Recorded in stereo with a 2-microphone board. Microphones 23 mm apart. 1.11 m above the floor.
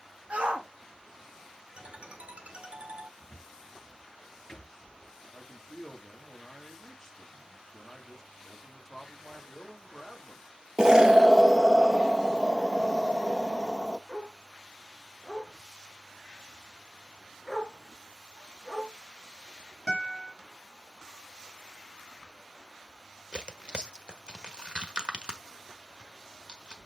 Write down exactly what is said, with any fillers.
I can feel them when I reach them. Then I just open the top of my bill and grab them.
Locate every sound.
0.3 s a shout: 75° right (ahead or behind), 2 m
1.8 s a ringtone: 65° right (ahead or behind), 2 m
3.2 s a cupboard door: 40° left (ahead or behind), 5 m
5.3 s a man speaking: 20° left (ahead or behind), 2 m
10.8 s an explosion: 25° right (ahead or behind), 0.6 m
14.1 s a dog barking: 10° left (ahead or behind), 4 m
19.9 s a guitar: 25° left (ahead or behind), 4 m
23.3 s tearing paper: 45° right (ahead or behind), 1.2 m